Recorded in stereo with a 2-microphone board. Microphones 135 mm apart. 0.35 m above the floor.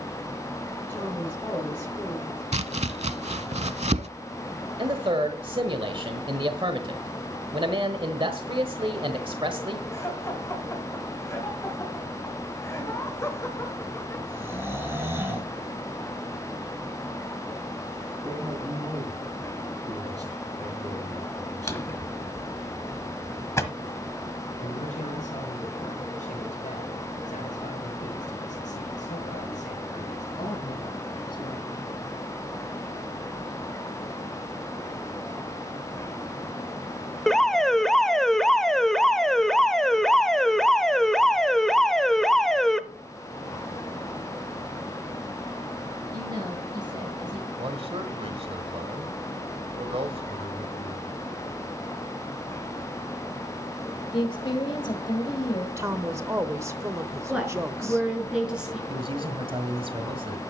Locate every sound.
0.9 s a woman speaking: 10° left (ahead or behind), 5 m
2.5 s chopping: 60° right (ahead or behind), 0.6 m
4.8 s a man speaking: 45° right (ahead or behind), 1.1 m
9.9 s laughter: 20° left (ahead or behind), 1.8 m
14.3 s snoring: 20° right (ahead or behind), 2 m
18.2 s a man speaking: 30° right (ahead or behind), 6.5 m
21.7 s a drawer: 20° left (ahead or behind), 1.3 m
24.6 s a man speaking: 75° left (ahead or behind), 6 m
30.4 s a woman speaking: 40° left (ahead or behind), 4 m
37.3 s an alarm: 5° left (ahead or behind), 0.7 m
46.1 s a woman speaking: 35° right (ahead or behind), 7 m
47.6 s a man speaking: 50° right (ahead or behind), 1.2 m
54.1 s a woman speaking: 40° left (ahead or behind), 2.0 m
55.8 s a woman speaking: 25° right (ahead or behind), 0.8 m
57.3 s a woman speaking: 5° right (ahead or behind), 6 m
58.9 s a man speaking: 45° right (ahead or behind), 1.7 m